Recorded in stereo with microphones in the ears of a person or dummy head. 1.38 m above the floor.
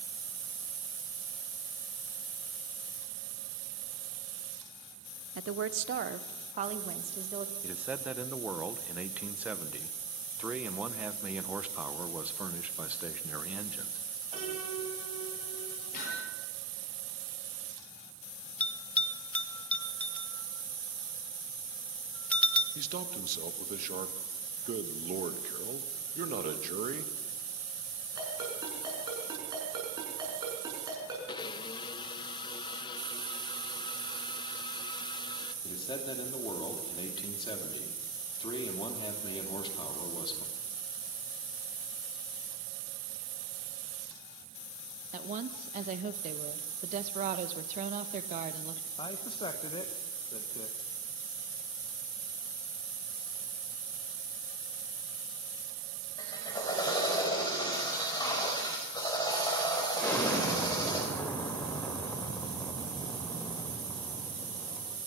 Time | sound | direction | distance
5.3 | a woman speaking | 65° right (ahead or behind) | 0.6 m
7.6 | a man speaking | 10° right (ahead or behind) | 0.9 m
14.3 | a piano | 30° right (ahead or behind) | 9 m
15.9 | hammering | 50° left (ahead or behind) | 9.5 m
18.6 | a bell | 10° left (ahead or behind) | 0.9 m
22.8 | a man speaking | 45° right (ahead or behind) | 1.5 m
28.2 | a ringtone | 20° right (ahead or behind) | 6.5 m
31.3 | a blender | 25° left (ahead or behind) | 1.0 m
35.6 | a man speaking | 30° left (ahead or behind) | 2.5 m
45.1 | a woman speaking | 45° right (ahead or behind) | 0.8 m
49.0 | a man speaking | 25° left (ahead or behind) | 1.0 m
56.2 | a drill | 20° left (ahead or behind) | 4 m
60.0 | an explosion | 10° left (ahead or behind) | 1.9 m